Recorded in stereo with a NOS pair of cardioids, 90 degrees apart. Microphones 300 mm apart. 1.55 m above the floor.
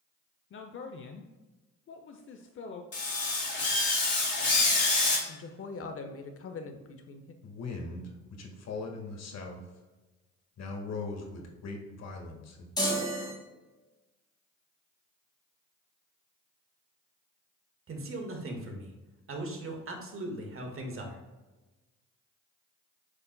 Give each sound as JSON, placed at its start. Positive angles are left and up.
{"t": 0.5, "sound": "a man speaking", "azimuth_deg": 45, "distance_m": 0.7}
{"t": 2.9, "sound": "a drill", "azimuth_deg": 40, "distance_m": 2.5}
{"t": 5.3, "sound": "a woman speaking", "azimuth_deg": 50, "distance_m": 1.1}
{"t": 7.4, "sound": "a man speaking", "azimuth_deg": 60, "distance_m": 1.7}
{"t": 12.8, "sound": "a chime", "azimuth_deg": 15, "distance_m": 2.0}
{"t": 17.9, "sound": "a man speaking", "azimuth_deg": -45, "distance_m": 1.7}